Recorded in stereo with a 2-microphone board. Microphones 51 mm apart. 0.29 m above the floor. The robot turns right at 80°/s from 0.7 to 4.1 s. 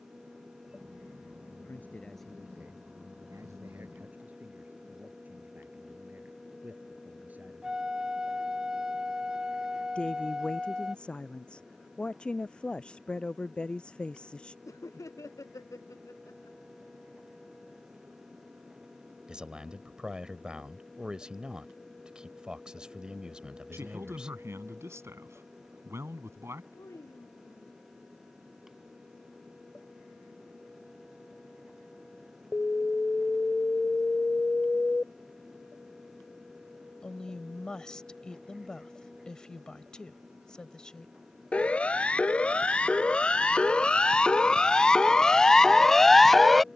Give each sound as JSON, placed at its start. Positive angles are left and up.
{"t": 1.5, "sound": "a man speaking", "azimuth_deg": 120}
{"t": 7.6, "sound": "a flute", "side_deg": -15}
{"t": 9.9, "sound": "a woman speaking", "side_deg": 20}
{"t": 14.7, "sound": "laughter", "side_deg": 80}
{"t": 19.3, "sound": "a man speaking", "side_deg": -15}
{"t": 23.7, "sound": "a man speaking", "side_deg": -60}
{"t": 26.7, "sound": "a child speaking", "side_deg": 85}
{"t": 32.5, "sound": "an alarm", "side_deg": 20}
{"t": 37.0, "sound": "a woman speaking", "side_deg": 15}
{"t": 41.5, "sound": "a siren", "side_deg": 20}